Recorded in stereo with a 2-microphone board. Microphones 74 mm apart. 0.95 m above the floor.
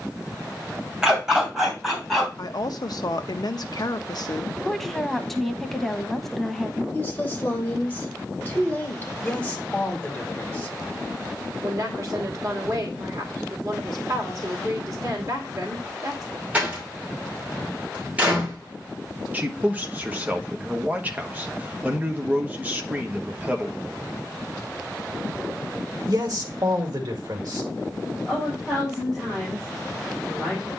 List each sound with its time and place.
1.0 s a dog barking: 10° right (ahead or behind), 2.5 m; by 2.3 s centre (ahead or behind), 3 m
2.4 s a woman speaking: 60° left (ahead or behind), 0.8 m
4.6 s a woman speaking: centre (ahead or behind), 0.9 m
6.9 s a woman speaking: 25° left (ahead or behind), 3 m
9.2 s a man speaking: 20° left (ahead or behind), 2.5 m
11.6 s a woman speaking: 40° right (ahead or behind), 2 m
16.5 s a door slam: 20° right (ahead or behind), 3 m
19.3 s a man speaking: 20° right (ahead or behind), 1.3 m
26.1 s a man speaking: 60° right (ahead or behind), 1.7 m
28.2 s a woman speaking: centre (ahead or behind), 4.5 m